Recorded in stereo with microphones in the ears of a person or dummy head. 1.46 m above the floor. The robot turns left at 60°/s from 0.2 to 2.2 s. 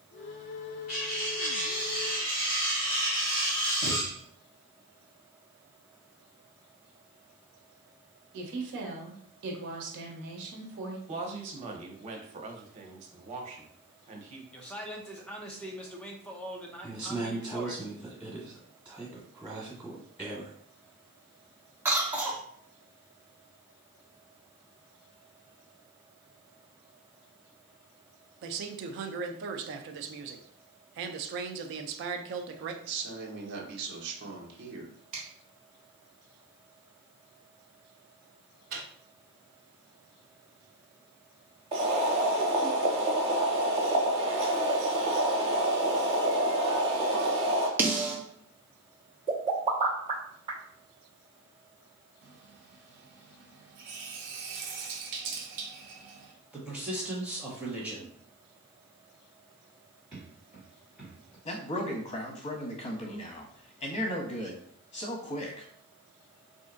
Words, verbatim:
If he fell, it was damnation for him. Blasy's money went for other things than washing, and he... Your silence is honesty, Mister Wingfold, and I'm... This man tells me that it is a typographical error. They seem to hunger and thirst after this music, and the strains of the inspired Celtic rite. The sign may not be so strong here. The persistence of religion. That Brogan crowd's running the company now, and they're no good. So quick.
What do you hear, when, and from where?
0.9 s cutlery clinking: 110° left, 1.0 m; by 4.1 s 30° left, 1.0 m
3.8 s a thud: 10° left (ahead or behind), 1.5 m
8.3 s a woman speaking: 70° right (ahead or behind), 1.3 m
11.1 s a woman speaking: 35° right (ahead or behind), 0.8 m
14.5 s a man speaking: 5° left (ahead or behind), 0.6 m
16.8 s a man speaking: 10° right (ahead or behind), 0.9 m
21.9 s a cough: 10° right (ahead or behind), 0.6 m
28.4 s a man speaking: 55° right (ahead or behind), 0.5 m
32.8 s a man speaking: 60° right (ahead or behind), 1.1 m
35.1 s a finger snap: 45° right (ahead or behind), 1.7 m
38.7 s a microwave: 50° right (ahead or behind), 1.2 m
41.7 s boiling: 25° right (ahead or behind), 0.8 m
47.8 s a snare drum: 10° right (ahead or behind), 0.8 m
49.3 s a pop: 20° right (ahead or behind), 1.0 m
52.2 s a running tap: 50° right (ahead or behind), 0.9 m
56.5 s a man speaking: 10° right (ahead or behind), 1.1 m
60.1 s footsteps: 10° right (ahead or behind), 2.0 m; by 61.4 s centre (ahead or behind), 1.6 m
61.5 s a man speaking: 30° left (ahead or behind), 0.6 m